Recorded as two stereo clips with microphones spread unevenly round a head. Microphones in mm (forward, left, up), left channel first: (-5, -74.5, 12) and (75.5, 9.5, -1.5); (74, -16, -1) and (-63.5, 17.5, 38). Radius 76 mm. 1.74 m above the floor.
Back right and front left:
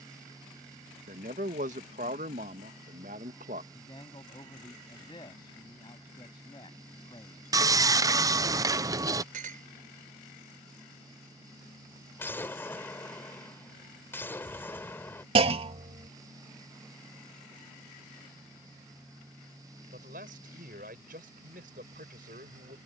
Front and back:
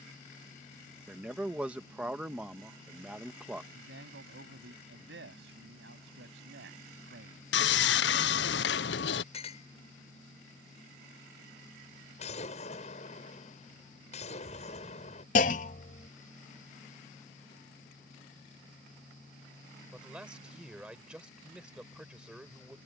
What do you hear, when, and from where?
1.1 s a man speaking: 90° left
3.7 s a man speaking: 160° left
7.5 s sawing: 15° right
9.3 s a clink: 40° left
12.2 s an explosion: 65° right
15.3 s a clunk: 25° left
19.9 s a man speaking: 85° left